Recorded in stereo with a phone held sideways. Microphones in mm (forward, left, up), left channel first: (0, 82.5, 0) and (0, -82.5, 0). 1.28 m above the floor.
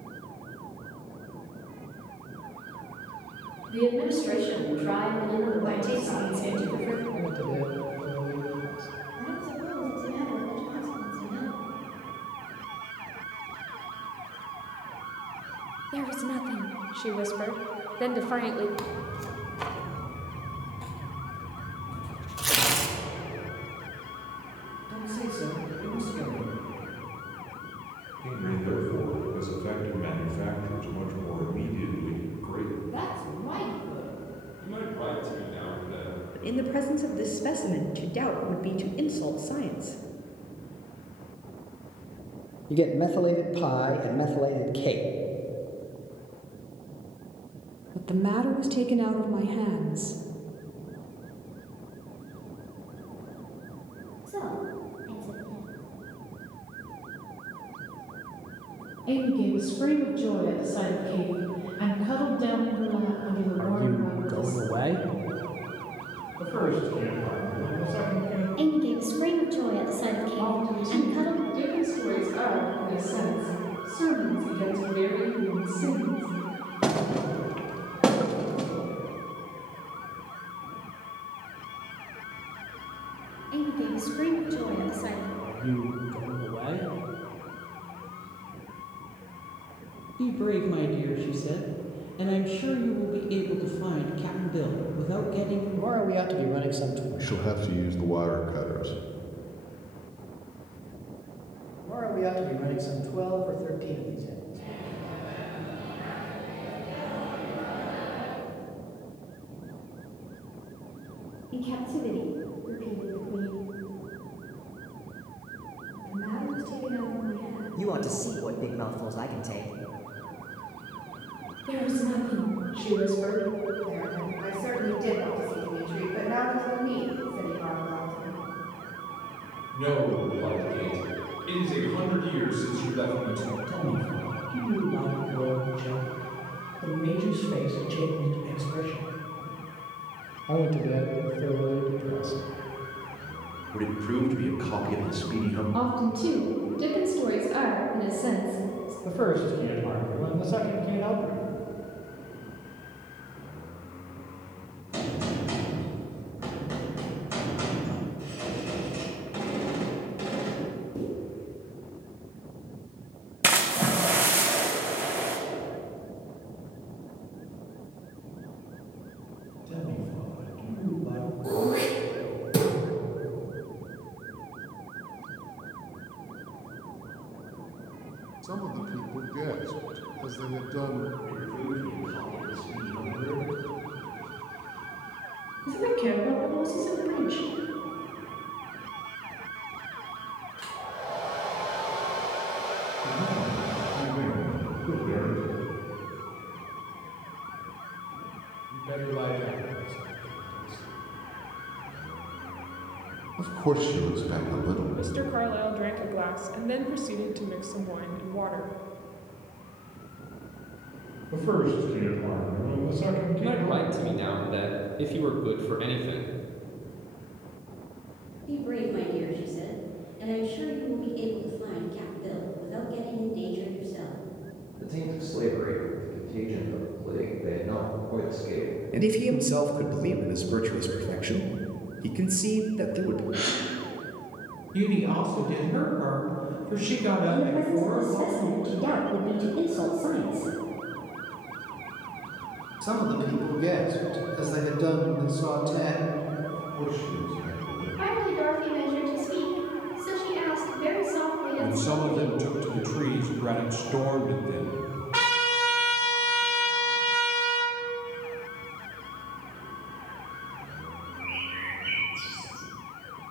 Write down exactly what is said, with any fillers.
The administration will try and limit the white science into the curriculum. There was nothing, she whispered, then defiantly. Don't say so. It must go. Ingrid, therefore, has affected manufacturers much more immediately and greatly. That's right, good. You might write to me now and then. But in the presence of this specimen, to doubt would be to insult science. You get methylated pi and methylated K. But the matter was taken out of my hands. So, answered him. Amy gave a scream of joy at the sight of Katie and cuddled down in her lap under the warm rug. Are you going away? The first can't run. The second can't. Amy gave a scream of joy at the sight of Katie and cuddled. Different stories are, in a sense, sermons against very human sins. Amy gave a scream of joy at the sight of you going away? Be brave, my dear, she said, and I'm sure you will be able to find Captain Bill without getting... Or we ought to be running some... We shall have to use the wire cutters. Or we ought to be running some twelve or thirteen of these ends. In captivity, repeated the Queen. The matter was taken out of my hands. You want to see what big mouthfuls I can take. There is nothing, she whispered. There, I certainly did want to see Dimitri, but now there's no need, said Ivan. No, replied Kate. It is a hundred years since you left me to tell me. Do you like Lord Joe? The Major's face had changed expression. I went to bed thoroughly depressed. Would it prove to be a copy of the Speedy Hump? Often, too, Dickens' stories are, in a sense, the first can't harm her, and the second can't help her. Some of the people gasped, as they had done Doesn't that care about the horses in the bridge? You better lie down. Of course she looks back a little. Mister Carlyle drank a glass and then proceeded to mix some wine and water. The first can't harm her, and the second can't. You might write to me now and then, if you were good for anything. Be brave, my dear, she said, and I'm sure you will be able to find Captain Bill without getting in danger yourself. The taint of slavery, the contagion of the plague, they had not quite escaped. And if he himself could believe in his virtuous perfection, he conceived that there would be. Beauty also did her part, for she got up before a specimen to doubt would be to insult science. Some of the people gasped, as they had done when they saw Ted. Finally, Dorothy ventured to speak, so she asked very softly. And some of them took to the trees, Granite stormed at them.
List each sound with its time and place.
3.7 s a woman speaking: 65° right (ahead or behind), 2.5 m
5.6 s a woman speaking: 75° right (ahead or behind), 2 m
7.1 s a man speaking: 70° left (ahead or behind), 0.9 m
9.2 s a woman speaking: 45° right (ahead or behind), 2 m
15.9 s a woman speaking: centre (ahead or behind), 0.6 m
18.8 s tearing paper: centre (ahead or behind), 0.7 m
24.9 s a man speaking: 10° right (ahead or behind), 1.4 m
28.2 s a man speaking: 60° left (ahead or behind), 1.0 m
32.8 s a woman speaking: 40° left (ahead or behind), 0.9 m
34.6 s a man speaking: 35° left (ahead or behind), 1.7 m
36.4 s a woman speaking: 55° left (ahead or behind), 0.6 m
42.7 s a man speaking: 35° left (ahead or behind), 0.6 m
48.0 s a woman speaking: 35° right (ahead or behind), 0.5 m
54.3 s a woman speaking: 50° right (ahead or behind), 1.9 m
59.1 s a woman speaking: 25° left (ahead or behind), 0.7 m
63.6 s a man speaking: 25° right (ahead or behind), 0.6 m
66.4 s a man speaking: 10° left (ahead or behind), 1.9 m
68.6 s a woman speaking: 35° right (ahead or behind), 1.0 m
70.4 s a woman speaking: 25° right (ahead or behind), 2.5 m
76.8 s a thud: 5° right (ahead or behind), 0.7 m
83.5 s a woman speaking: 65° left (ahead or behind), 0.9 m
85.4 s a man speaking: 35° right (ahead or behind), 0.6 m
90.2 s a woman speaking: 35° left (ahead or behind), 0.7 m
95.8 s a man speaking: 35° right (ahead or behind), 0.7 m
97.1 s a man speaking: 25° left (ahead or behind), 0.6 m
101.8 s a man speaking: 20° left (ahead or behind), 1.3 m
104.5 s a microwave: 65° right (ahead or behind), 2 m
111.5 s a woman speaking: 45° left (ahead or behind), 0.8 m
115.9 s a woman speaking: 75° left (ahead or behind), 2.5 m
117.8 s a man speaking: 15° left (ahead or behind), 0.6 m
121.7 s a woman speaking: 5° left (ahead or behind), 2.5 m
123.9 s a woman speaking: 25° right (ahead or behind), 1.6 m
129.7 s a man speaking: 50° right (ahead or behind), 2.5 m
133.7 s a man speaking: 25° right (ahead or behind), 1.6 m
140.5 s a man speaking: 50° left (ahead or behind), 0.9 m
143.7 s a man speaking: centre (ahead or behind), 1.4 m
145.7 s a woman speaking: 35° right (ahead or behind), 0.8 m
149.1 s a man speaking: 25° left (ahead or behind), 1.4 m
154.9 s a gunshot: 15° right (ahead or behind), 2 m
160.9 s a zipper: 20° right (ahead or behind), 2 m
163.4 s a splash: 10° right (ahead or behind), 0.9 m
169.7 s a man speaking: 50° left (ahead or behind), 2.5 m
171.4 s throat clearing: 25° left (ahead or behind), 2.5 m
178.4 s a man speaking: 20° right (ahead or behind), 0.6 m
181.2 s a man speaking: 45° left (ahead or behind), 1.7 m
185.7 s a woman speaking: 70° left (ahead or behind), 1.9 m
190.6 s a hair dryer: 5° right (ahead or behind), 2.0 m
193.0 s a man speaking: 15° left (ahead or behind), 1.2 m
198.7 s a man speaking: 30° left (ahead or behind), 1.1 m
203.4 s a man speaking: 30° right (ahead or behind), 1.0 m
204.9 s a woman speaking: 50° right (ahead or behind), 0.6 m
211.3 s a man speaking: 60° right (ahead or behind), 1.7 m
213.4 s a man speaking: 40° right (ahead or behind), 0.7 m
218.5 s a woman speaking: 45° left (ahead or behind), 2.5 m
224.8 s a man speaking: 55° right (ahead or behind), 0.9 m
228.9 s a man speaking: 60° right (ahead or behind), 0.7 m
233.3 s a gasp: 80° left, 2.5 m
234.7 s a woman speaking: 50° right (ahead or behind), 1.4 m
237.2 s a woman speaking: 35° right (ahead or behind), 0.8 m
242.8 s a man speaking: 30° right (ahead or behind), 1.4 m
246.5 s a man speaking: 45° right (ahead or behind), 1.6 m
248.0 s a woman speaking: 70° right (ahead or behind), 3 m
251.6 s a man speaking: 15° right (ahead or behind), 0.9 m
255.1 s a trumpet: 15° right (ahead or behind), 2 m
261.2 s a bird: 55° right (ahead or behind), 3 m